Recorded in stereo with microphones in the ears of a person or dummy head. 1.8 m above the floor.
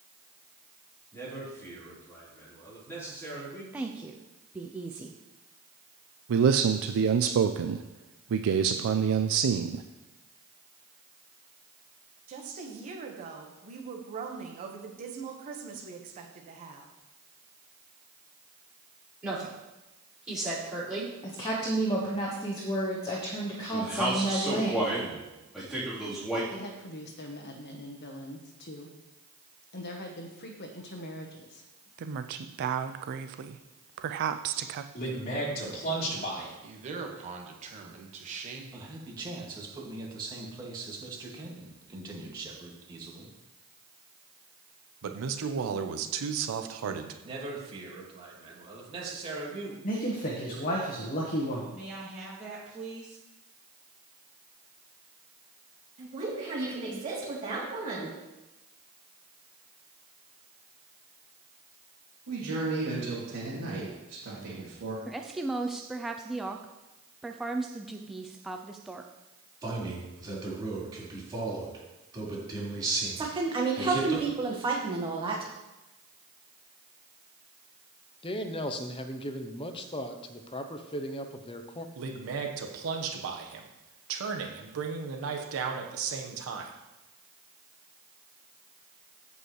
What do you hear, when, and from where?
1.1 s a man speaking: 15° left (ahead or behind), 4 m
3.7 s a woman speaking: 10° right (ahead or behind), 0.6 m
6.3 s a man speaking: 65° right (ahead or behind), 0.5 m
12.3 s a woman speaking: 40° right (ahead or behind), 1.3 m
19.2 s a woman speaking: 5° right (ahead or behind), 5.5 m
21.2 s a woman speaking: 25° left (ahead or behind), 1.4 m
23.7 s a man speaking: centre (ahead or behind), 3.5 m
26.5 s a woman speaking: 55° left (ahead or behind), 1.2 m
32.0 s a woman speaking: 50° right (ahead or behind), 0.5 m
34.9 s a man speaking: 45° left (ahead or behind), 3.5 m
36.6 s a man speaking: 40° right (ahead or behind), 1.5 m
38.7 s a man speaking: 20° right (ahead or behind), 2 m
45.0 s a man speaking: 75° right (ahead or behind), 0.9 m
47.2 s a man speaking: 30° right (ahead or behind), 2.5 m
49.8 s a man speaking: 45° left (ahead or behind), 1.4 m
51.7 s a woman speaking: 5° right (ahead or behind), 2.5 m
56.0 s a woman speaking: 35° right (ahead or behind), 3 m
62.3 s a man speaking: 70° right (ahead or behind), 2.5 m
65.0 s a woman speaking: centre (ahead or behind), 0.5 m
69.6 s a man speaking: 25° right (ahead or behind), 4.5 m
73.2 s a woman speaking: 25° right (ahead or behind), 1.7 m
78.2 s a man speaking: 30° left (ahead or behind), 0.8 m
82.0 s a man speaking: 70° right (ahead or behind), 1.3 m